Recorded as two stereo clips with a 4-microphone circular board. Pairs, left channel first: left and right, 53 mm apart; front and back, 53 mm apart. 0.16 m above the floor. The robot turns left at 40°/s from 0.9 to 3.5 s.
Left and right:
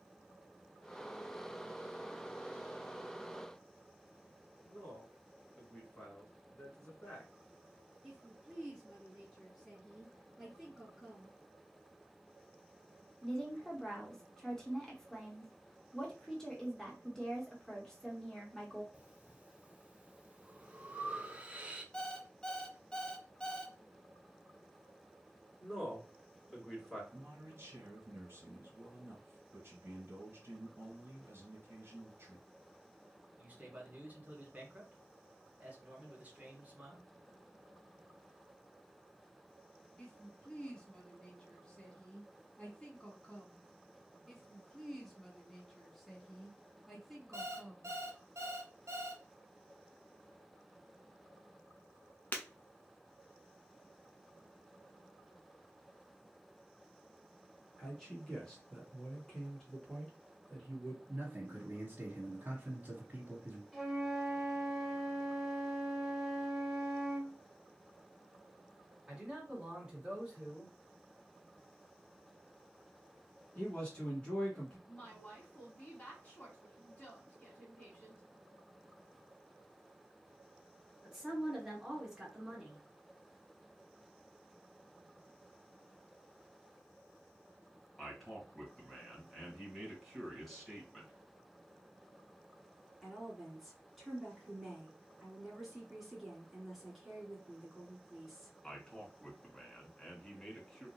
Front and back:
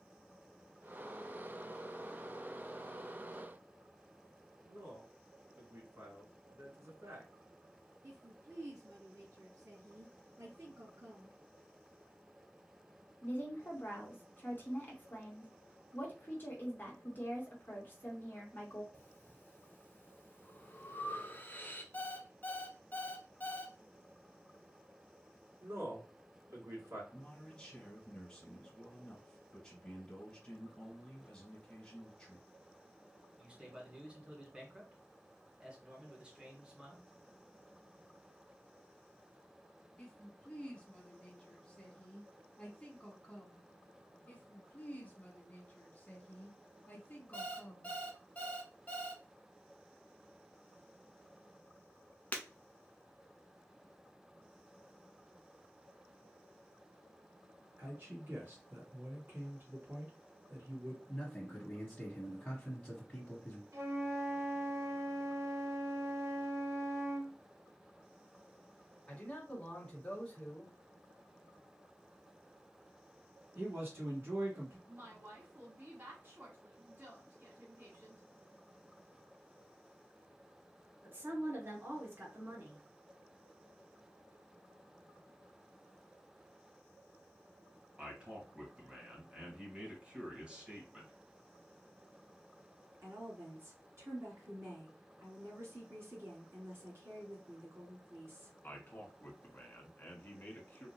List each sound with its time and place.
4.7 s a man speaking: 155° left, 2 m
8.0 s a woman speaking: 170° right, 2.5 m
13.2 s a woman speaking: 15° left, 1.7 m
18.9 s breathing: 35° right, 0.7 m
21.9 s an alarm clock: 25° left, 0.8 m
25.6 s a man speaking: 170° left, 2.5 m
27.1 s a man speaking: 75° right, 2.0 m
33.4 s a man speaking: 120° right, 1.5 m
40.0 s a woman speaking: 40° left, 1.3 m
44.3 s a woman speaking: straight ahead, 1.2 m
47.3 s an alarm clock: 65° right, 1.4 m
52.3 s breaking glass: 50° left, 0.9 m
57.8 s a man speaking: 170° left, 1.9 m
61.1 s a man speaking: 60° right, 1.3 m
63.7 s a flute: straight behind, 2 m
69.1 s a man speaking: 45° right, 1.7 m
73.5 s a man speaking: 155° left, 2 m
74.9 s a woman speaking: 140° left, 2.5 m
81.0 s a woman speaking: 170° right, 1.8 m
88.0 s a man speaking: 175° left, 1.5 m
93.0 s a woman speaking: 175° right, 2.5 m
98.6 s a man speaking: 20° left, 1.3 m